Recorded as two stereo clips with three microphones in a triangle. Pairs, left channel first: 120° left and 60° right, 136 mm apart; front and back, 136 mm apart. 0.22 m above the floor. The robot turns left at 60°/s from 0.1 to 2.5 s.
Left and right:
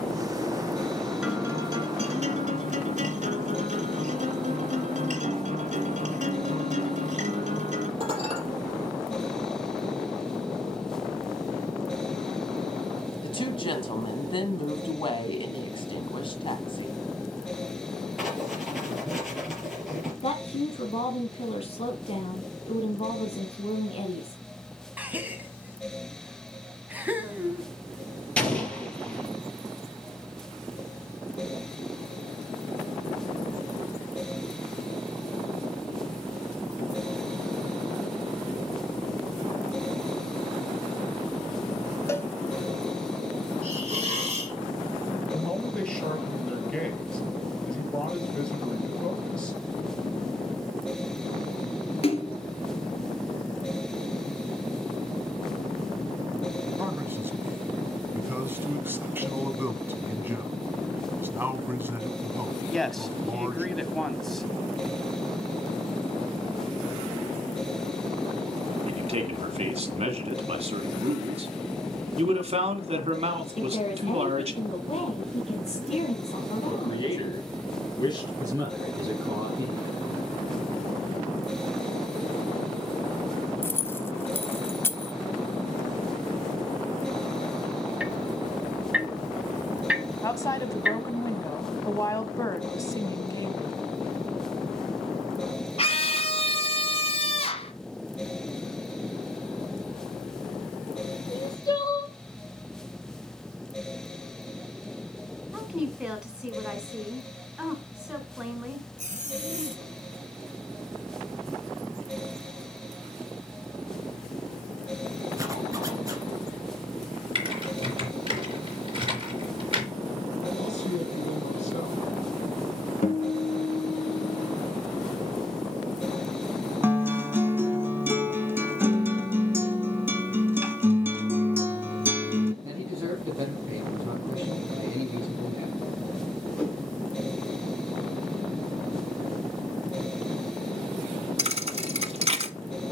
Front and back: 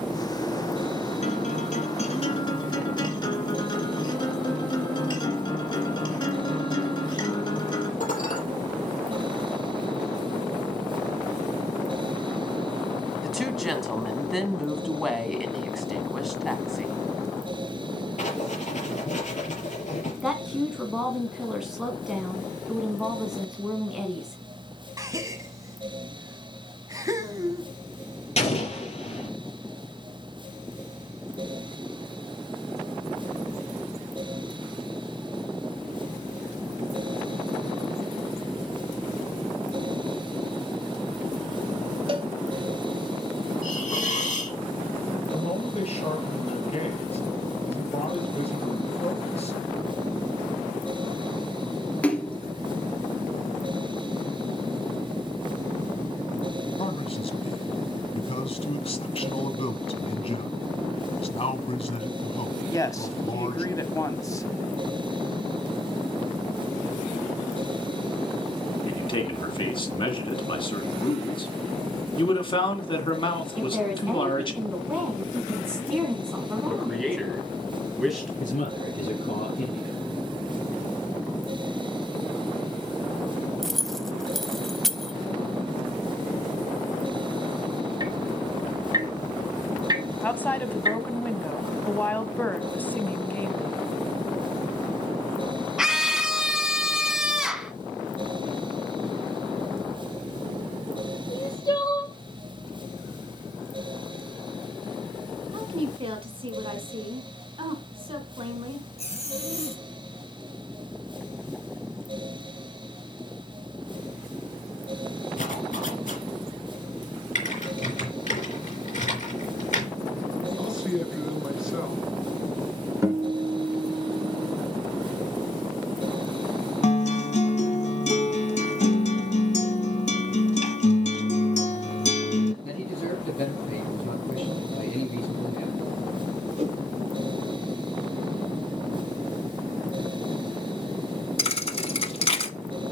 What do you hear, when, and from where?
1.2 s a guitar: 25° left, 2.5 m; by 7.9 s 50° right, 2.5 m
8.0 s dishes clattering: 15° right, 4 m
13.2 s a woman speaking: 90° left, 1.9 m
18.2 s writing: 30° left, 4 m
20.2 s a woman speaking: 95° left, 1.8 m
25.0 s a gasp: 130° right, 1.2 m
28.4 s an explosion: 40° left, 3 m
42.1 s a cowbell: straight behind, 0.8 m
43.6 s a hiss: 25° right, 3.5 m
45.3 s a man speaking: 35° left, 5 m
52.0 s a splash: 80° left, 2 m
56.8 s a man speaking: 10° left, 1.4 m
62.7 s a man speaking: 35° left, 1.0 m
68.9 s a man speaking: 40° right, 2.5 m
73.5 s a woman speaking: 110° left, 2 m
76.7 s a man speaking: 95° left, 1.9 m
78.4 s a man speaking: 15° left, 3.5 m
83.6 s keys jangling: 85° left, 0.6 m
88.0 s ticking: 140° right, 1.1 m
90.2 s a woman speaking: 70° left, 1.2 m
95.8 s a scream: 95° left, 1.7 m
101.3 s crying: 60° left, 1.1 m
105.5 s a woman speaking: 145° right, 2 m
109.0 s a zipper: 40° right, 2 m
115.4 s a zipper: 5° left, 2 m
117.3 s typing on a keyboard: 15° right, 4 m
120.6 s a man speaking: 95° left, 3 m
123.0 s a guitar: 115° left, 2.5 m
126.8 s a guitar: 10° left, 0.9 m
132.6 s a man speaking: straight ahead, 2 m
136.6 s a whoosh: 160° right, 2.5 m
141.4 s a thud: 30° right, 0.8 m